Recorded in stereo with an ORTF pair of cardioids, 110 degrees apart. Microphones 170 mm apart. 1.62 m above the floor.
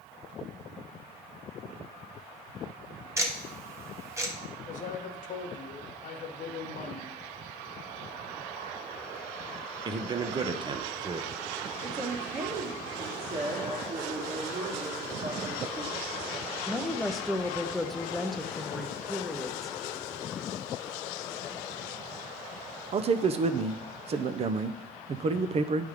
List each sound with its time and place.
3.2 s ticking: 15° right, 1.1 m
4.7 s a man speaking: 50° left, 1.4 m
9.8 s a man speaking: 30° right, 0.9 m
11.8 s a woman speaking: 45° right, 1.9 m
16.7 s a woman speaking: straight ahead, 0.7 m
22.9 s a man speaking: 40° right, 0.6 m